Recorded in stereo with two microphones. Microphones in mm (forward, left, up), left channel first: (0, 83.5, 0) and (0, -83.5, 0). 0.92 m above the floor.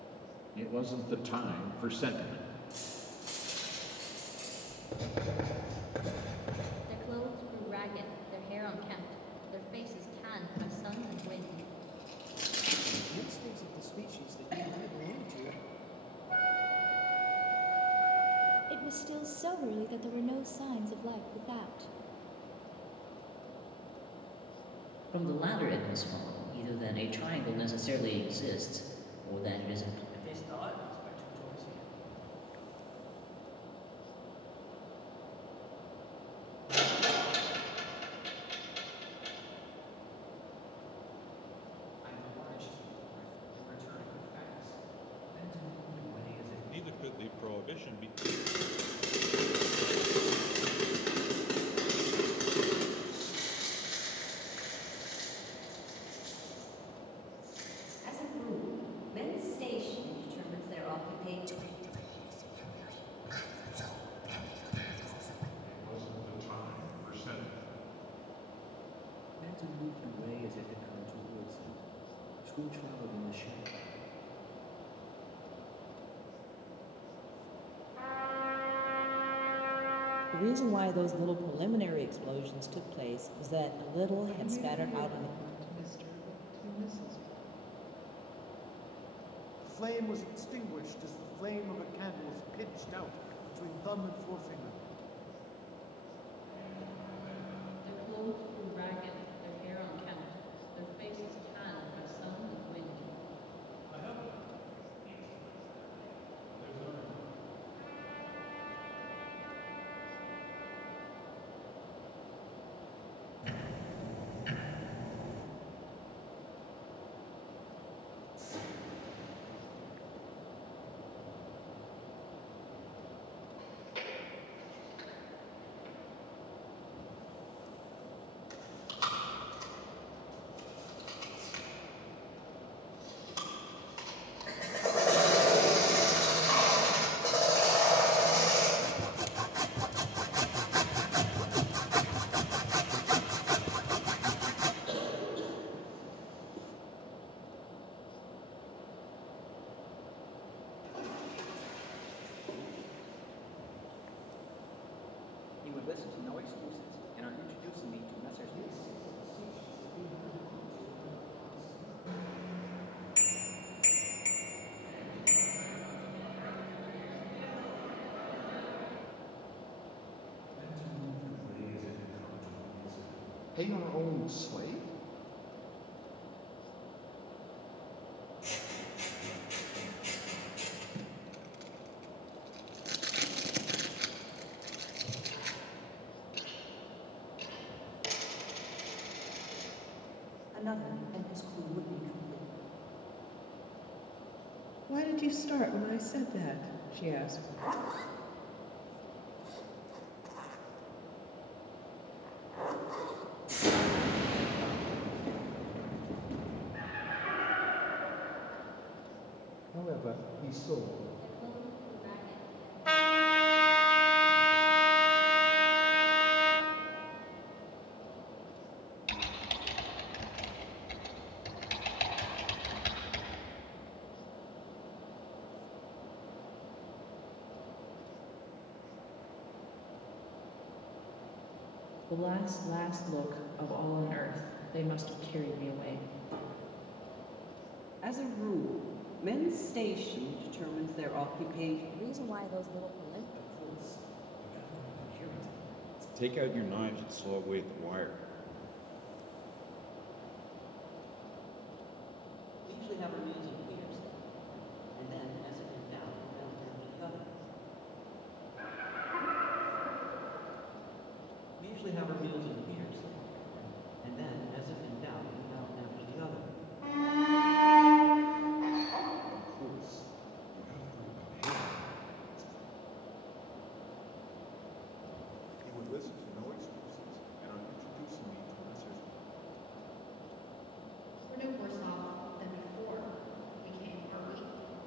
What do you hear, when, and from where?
0.6 s a man speaking: 35° right (ahead or behind), 1.1 m
2.7 s keys jangling: 25° right (ahead or behind), 6.5 m
4.9 s writing: 30° right (ahead or behind), 2 m
6.9 s a woman speaking: 70° right (ahead or behind), 1.5 m
10.6 s tape being pulled: 50° left (ahead or behind), 1.7 m
13.1 s a man speaking: 55° left (ahead or behind), 0.9 m
14.5 s a clink: 60° right (ahead or behind), 1.4 m
16.3 s a flute: 65° right (ahead or behind), 0.9 m
18.7 s a woman speaking: 35° right (ahead or behind), 0.6 m
25.1 s a man speaking: 60° left (ahead or behind), 1.6 m
30.1 s a man speaking: 5° left (ahead or behind), 3 m
36.7 s a rattle: 40° right (ahead or behind), 2.5 m
42.0 s a man speaking: 5° right (ahead or behind), 5 m
45.3 s a man speaking: 10° left (ahead or behind), 4 m
46.7 s a man speaking: 45° left (ahead or behind), 0.6 m
48.2 s a pop: 5° left (ahead or behind), 2 m
53.0 s crumpling: 5° right (ahead or behind), 7 m
58.0 s a woman speaking: 5° right (ahead or behind), 5.5 m
61.5 s whispering: 20° right (ahead or behind), 0.9 m
65.6 s a man speaking: 25° right (ahead or behind), 6 m
69.4 s a man speaking: 55° right (ahead or behind), 1.1 m
73.7 s a finger snap: 20° left (ahead or behind), 3.5 m
78.0 s a trumpet: 10° right (ahead or behind), 3.5 m
80.3 s a woman speaking: 40° right (ahead or behind), 0.6 m
84.3 s a woman speaking: 50° right (ahead or behind), 1.5 m
89.6 s a man speaking: 20° left (ahead or behind), 0.8 m
96.4 s a microwave: 20° left (ahead or behind), 1.6 m
97.8 s a woman speaking: 75° left (ahead or behind), 3 m
103.9 s a woman speaking: 5° right (ahead or behind), 4 m
107.8 s a trumpet: 65° left (ahead or behind), 2.5 m
113.4 s ticking: 85° left, 2.0 m
118.4 s an explosion: 20° right (ahead or behind), 4.5 m
123.6 s chewing: 35° left (ahead or behind), 3.5 m
128.5 s chewing: 25° right (ahead or behind), 3 m
134.5 s a drill: 15° left (ahead or behind), 3 m
138.8 s sawing: 20° right (ahead or behind), 0.5 m
144.9 s a cough: 30° right (ahead or behind), 0.7 m
150.8 s a toilet flushing: 35° left (ahead or behind), 2.5 m
155.6 s a man speaking: 10° left (ahead or behind), 1.3 m
158.5 s a man speaking: centre (ahead or behind), 3.5 m
162.1 s a bicycle bell: 25° left (ahead or behind), 2 m
164.8 s a microwave: 75° right (ahead or behind), 1.3 m
170.6 s a man speaking: 20° left (ahead or behind), 6 m
173.6 s a man speaking: 25° left (ahead or behind), 1.1 m
178.4 s scissors: 40° left (ahead or behind), 1.8 m
180.9 s tape being pulled: 80° right, 0.7 m
185.0 s ticking: 75° left (ahead or behind), 4.5 m
188.0 s a dropped coin: 45° right (ahead or behind), 2.5 m
190.5 s a woman speaking: 20° right (ahead or behind), 2 m
194.9 s a woman speaking: 55° left (ahead or behind), 1.0 m
197.6 s a zipper: centre (ahead or behind), 1.5 m
203.5 s an explosion: 15° right (ahead or behind), 5.5 m
206.7 s laughter: 15° right (ahead or behind), 5.5 m
209.7 s a man speaking: 20° left (ahead or behind), 1.1 m
211.2 s a woman speaking: 20° right (ahead or behind), 5.5 m
212.8 s a trumpet: 5° left (ahead or behind), 1.0 m
219.1 s typing on a keyboard: 80° left, 1.8 m
232.1 s a woman speaking: 75° left (ahead or behind), 1.1 m
236.3 s a piano: 60° right (ahead or behind), 0.6 m
238.0 s a woman speaking: 15° right (ahead or behind), 0.9 m
241.9 s a woman speaking: 20° right (ahead or behind), 0.7 m
243.3 s a man speaking: 45° left (ahead or behind), 3 m
246.2 s a man speaking: 50° right (ahead or behind), 0.7 m
252.7 s a man speaking: 25° left (ahead or behind), 3 m
258.6 s laughter: 10° right (ahead or behind), 1.8 m
261.6 s a man speaking: 15° left (ahead or behind), 3 m
266.8 s a shout: 15° left (ahead or behind), 3.5 m
269.3 s a man speaking: 75° right (ahead or behind), 1.1 m
271.4 s a clap: 20° left (ahead or behind), 6 m
275.6 s a man speaking: 20° left (ahead or behind), 1.1 m
281.3 s a woman speaking: 50° left (ahead or behind), 3.5 m